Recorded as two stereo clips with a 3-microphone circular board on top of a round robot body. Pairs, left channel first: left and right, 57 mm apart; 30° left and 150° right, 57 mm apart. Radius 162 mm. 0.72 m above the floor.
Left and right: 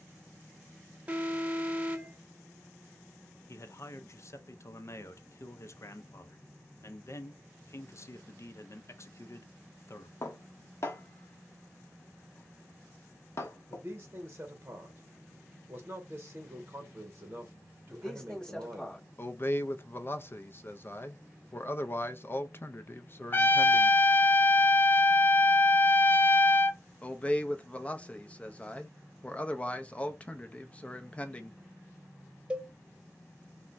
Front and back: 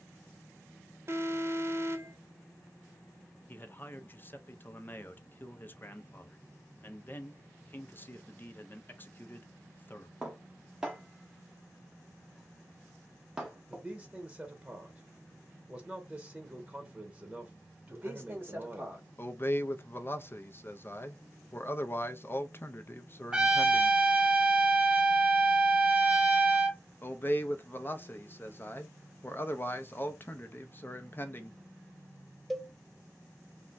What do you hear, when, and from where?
1.1 s an alarm: 145° right, 1.0 m
3.5 s a man speaking: 75° left, 0.6 m
10.2 s dishes clattering: 130° left, 0.8 m
13.7 s a man speaking: 85° right, 1.0 m
17.9 s a man speaking: 160° left, 1.3 m
19.2 s a man speaking: 60° left, 0.6 m
23.3 s a trumpet: 135° left, 0.5 m
27.0 s a man speaking: 40° left, 0.7 m
32.5 s a cowbell: 60° right, 0.6 m